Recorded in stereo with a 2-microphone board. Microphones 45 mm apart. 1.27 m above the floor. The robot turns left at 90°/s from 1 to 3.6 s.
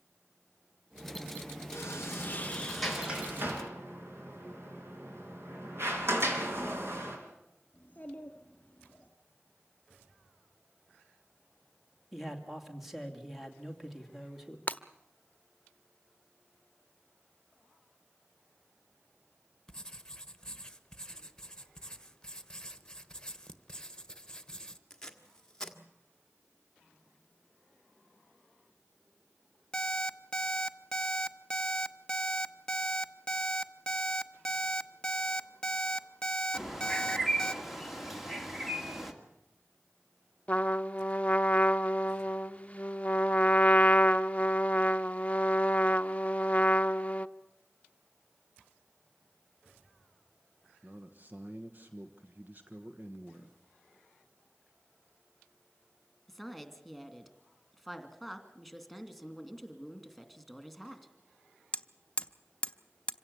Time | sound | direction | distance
1.7 | a sliding door | 75° left (ahead or behind) | 4 m
7.7 | a child speaking | 40° left (ahead or behind) | 2.5 m
12.1 | a man speaking | 5° right (ahead or behind) | 2.5 m
14.7 | breaking glass | 35° left (ahead or behind) | 0.9 m
19.7 | writing | 15° left (ahead or behind) | 1.1 m
24.9 | tape being pulled | 15° left (ahead or behind) | 1.7 m
29.7 | an alarm clock | 15° left (ahead or behind) | 0.8 m
36.5 | a bird | centre (ahead or behind) | 2 m
40.5 | a trumpet | 30° left (ahead or behind) | 0.7 m
50.8 | a man speaking | 40° right (ahead or behind) | 1.3 m
56.3 | a woman speaking | 5° right (ahead or behind) | 2.5 m
61.7 | hammering | 25° left (ahead or behind) | 0.8 m